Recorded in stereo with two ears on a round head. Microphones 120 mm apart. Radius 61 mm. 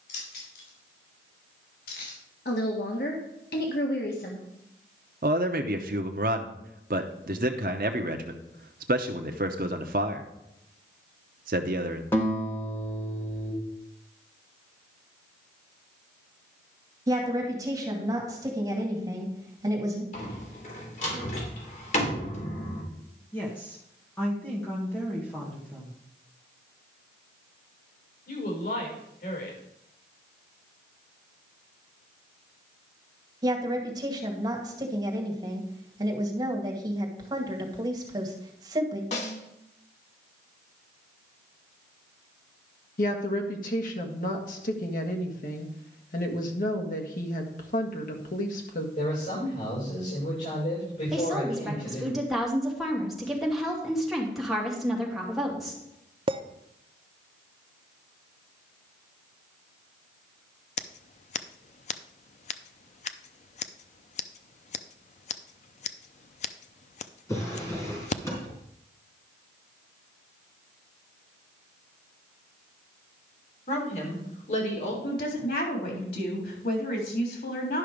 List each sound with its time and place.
0.1 s keys jangling: 80° left, 5 m
2.5 s a woman speaking: 85° left, 1.6 m
5.2 s a man speaking: 65° right (ahead or behind), 0.7 m
12.1 s a guitar: 15° left (ahead or behind), 3 m
17.1 s a woman speaking: 25° right (ahead or behind), 2.5 m
20.1 s a door slam: 60° left (ahead or behind), 3.5 m
23.3 s a woman speaking: 15° left (ahead or behind), 2.0 m
28.3 s a woman speaking: 85° left, 6.5 m
33.4 s a woman speaking: 30° right (ahead or behind), 2 m
39.1 s a snare drum: 50° left (ahead or behind), 1.3 m
43.0 s a woman speaking: 70° left (ahead or behind), 1.8 m
49.0 s a man speaking: 60° left (ahead or behind), 7 m
51.1 s a woman speaking: centre (ahead or behind), 2.5 m
56.3 s a clink: 40° right (ahead or behind), 0.7 m
60.8 s scissors: 50° left (ahead or behind), 0.5 m
67.3 s a drawer: 25° left (ahead or behind), 4 m
73.7 s a woman speaking: 60° left (ahead or behind), 4 m
75.0 s a woman speaking: 75° left (ahead or behind), 3.5 m